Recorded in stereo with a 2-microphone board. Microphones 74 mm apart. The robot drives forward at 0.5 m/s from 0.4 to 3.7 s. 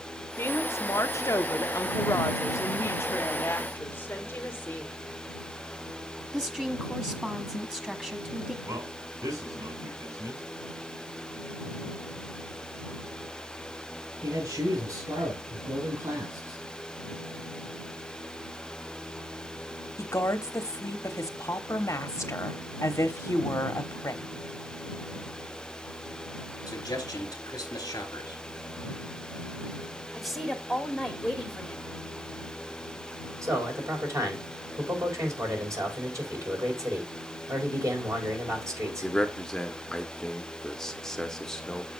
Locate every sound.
0.4 s a woman speaking: 35° left (ahead or behind), 1.1 m; by 4.9 s 30° left (ahead or behind), 1.2 m
6.3 s a woman speaking: 15° right (ahead or behind), 0.8 m
8.7 s a man speaking: 70° right (ahead or behind), 4.5 m
14.2 s a man speaking: 65° right (ahead or behind), 4 m
20.0 s a woman speaking: 45° left (ahead or behind), 1.0 m
26.7 s a man speaking: 60° left (ahead or behind), 3 m
30.1 s a woman speaking: centre (ahead or behind), 2 m
33.4 s a man speaking: 50° right (ahead or behind), 3 m
39.0 s a man speaking: 10° left (ahead or behind), 0.8 m